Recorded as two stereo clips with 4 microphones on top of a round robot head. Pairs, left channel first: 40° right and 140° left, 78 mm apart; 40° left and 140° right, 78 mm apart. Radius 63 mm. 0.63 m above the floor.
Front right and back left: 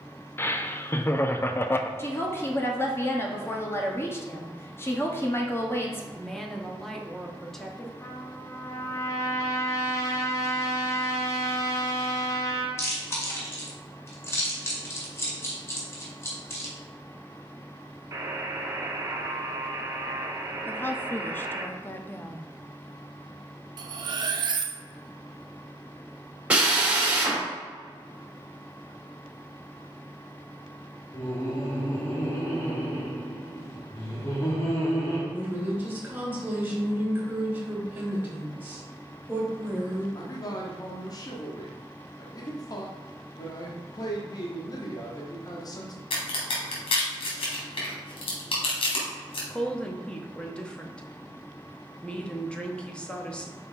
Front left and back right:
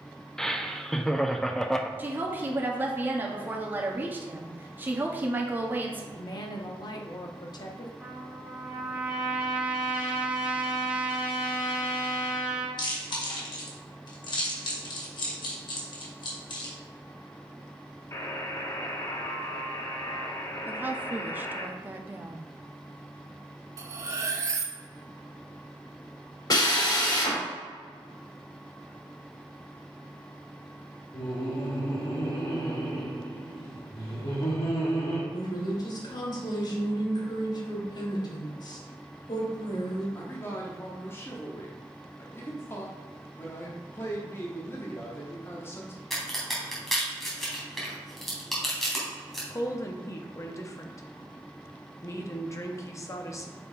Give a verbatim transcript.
She hoped he would have left Vienna before the letter reached him. She hoped he might go away and man in the light or a protector. But how foolish to write that down. Religious consolation would encourage her penitence or prayer. I relied upon your chivalry. I even thought when I played being Lydia that you had a sense of... Cold and heat were indifferent. Meat and drink he sought as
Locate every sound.
0.4 s laughter: 40° right, 0.6 m
2.0 s a woman speaking: 85° right, 1.1 m
6.2 s a woman speaking: 45° left, 0.9 m
8.0 s a trumpet: 70° right, 1.5 m
12.8 s chewing: 15° left, 2.5 m
18.1 s a buzzer: 85° left, 1.1 m
20.7 s a woman speaking: 85° right, 0.7 m
23.8 s cutlery clinking: 170° left, 0.7 m
26.5 s a drill: 70° left, 2.0 m
31.1 s laughter: straight ahead, 1.2 m
35.3 s a woman speaking: 70° left, 2 m
40.1 s a man speaking: 15° right, 1.1 m
46.1 s a crack: 45° right, 2 m
49.5 s a woman speaking: 30° left, 0.8 m